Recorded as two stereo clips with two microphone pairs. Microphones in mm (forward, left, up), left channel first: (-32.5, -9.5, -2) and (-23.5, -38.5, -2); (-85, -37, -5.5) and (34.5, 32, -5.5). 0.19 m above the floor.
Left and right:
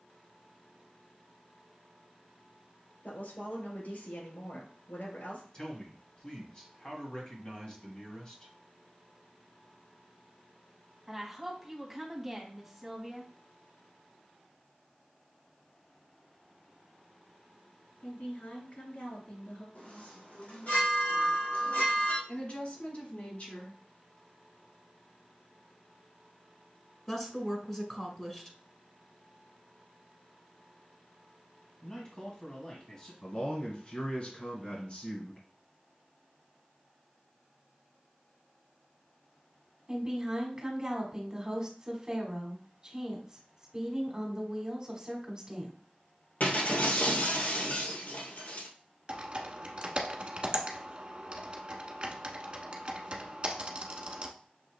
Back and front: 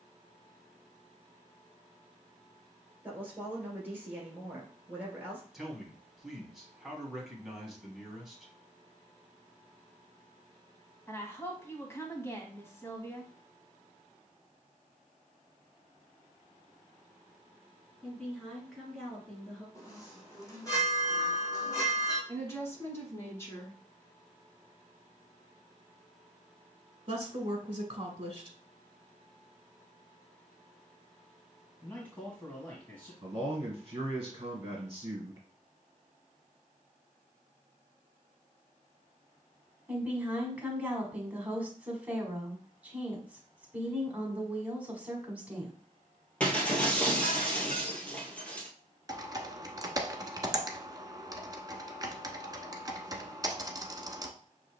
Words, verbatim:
That will swallow no Medici anymore. Whatever else... Tell me, please, how to recognize the nearest? And I hope you will come again, Miss Sylvia. And behind come galloping the hopeful. An adjustment of nature. Thus the work was accomplished. Might call for a light, miss. A long and furious combat ensued. And behind come galloping the hosts of Pharaoh, chance, speeding on the wheels of circumstance.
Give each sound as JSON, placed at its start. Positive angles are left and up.
{"t": 3.0, "sound": "a woman speaking", "azimuth_deg": 105, "distance_m": 3.0}
{"t": 5.5, "sound": "a man speaking", "azimuth_deg": 115, "distance_m": 1.6}
{"t": 11.1, "sound": "a woman speaking", "azimuth_deg": -135, "distance_m": 1.3}
{"t": 18.0, "sound": "a woman speaking", "azimuth_deg": 120, "distance_m": 2.5}
{"t": 19.8, "sound": "a chime", "azimuth_deg": 145, "distance_m": 2.5}
{"t": 22.3, "sound": "a woman speaking", "azimuth_deg": 145, "distance_m": 2.5}
{"t": 27.1, "sound": "a woman speaking", "azimuth_deg": 40, "distance_m": 1.2}
{"t": 31.8, "sound": "a man speaking", "azimuth_deg": 140, "distance_m": 1.8}
{"t": 33.2, "sound": "a man speaking", "azimuth_deg": 80, "distance_m": 2.0}
{"t": 39.9, "sound": "a woman speaking", "azimuth_deg": -40, "distance_m": 1.6}
{"t": 46.4, "sound": "breaking glass", "azimuth_deg": 130, "distance_m": 1.4}
{"t": 49.1, "sound": "typing on a keyboard", "azimuth_deg": -25, "distance_m": 0.8}